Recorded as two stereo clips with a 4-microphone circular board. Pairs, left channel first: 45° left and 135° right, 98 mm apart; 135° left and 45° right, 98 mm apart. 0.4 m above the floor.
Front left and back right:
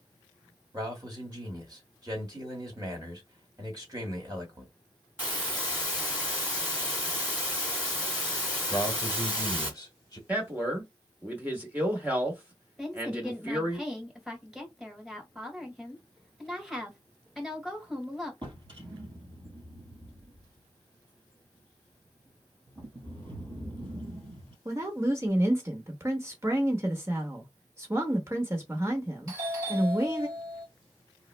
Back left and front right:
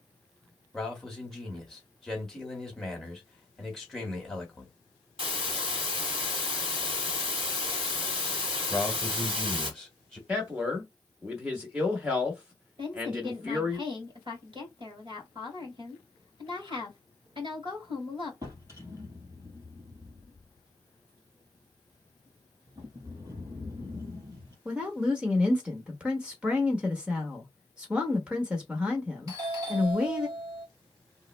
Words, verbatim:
Ralph was ingenious, genteel in his manners, and extremely eloquent. Ralph was ingenious. Kepler, with his ill health Benson and inferior... didn't mind paying if I could get there without bothering him, and I have, and I'll go home alone. Without losing an instant, the prince sprang into the saddle, swung the princess behind him, and away the...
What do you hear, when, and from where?
0.7 s a man speaking: 140° right, 1.4 m
5.2 s a hiss: 65° right, 1.9 m
8.7 s a man speaking: 55° left, 1.0 m
10.3 s a man speaking: 100° right, 1.1 m
12.8 s a woman speaking: 50° right, 2.0 m
18.4 s a drawer: 100° right, 2 m
24.6 s a woman speaking: 110° right, 0.9 m
29.3 s a doorbell: 85° right, 2.5 m